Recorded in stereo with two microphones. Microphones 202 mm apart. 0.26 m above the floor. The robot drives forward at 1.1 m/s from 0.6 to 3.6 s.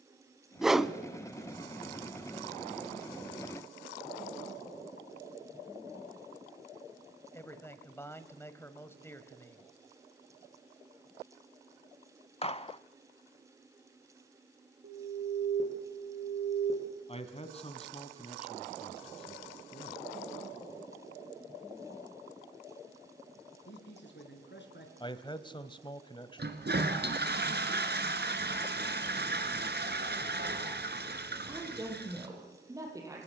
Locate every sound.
0.6 s a whoosh: centre (ahead or behind), 0.5 m
7.3 s a man speaking: 10° left (ahead or behind), 1.4 m
12.4 s a gunshot: 30° left (ahead or behind), 0.5 m
14.8 s an alarm: 80° right, 6 m
17.1 s a man speaking: 30° left (ahead or behind), 2 m
23.6 s a man speaking: 65° left (ahead or behind), 4 m
25.0 s a man speaking: 25° left (ahead or behind), 1.1 m
26.4 s a toilet flushing: 55° right (ahead or behind), 2 m
31.5 s a woman speaking: 15° right (ahead or behind), 7 m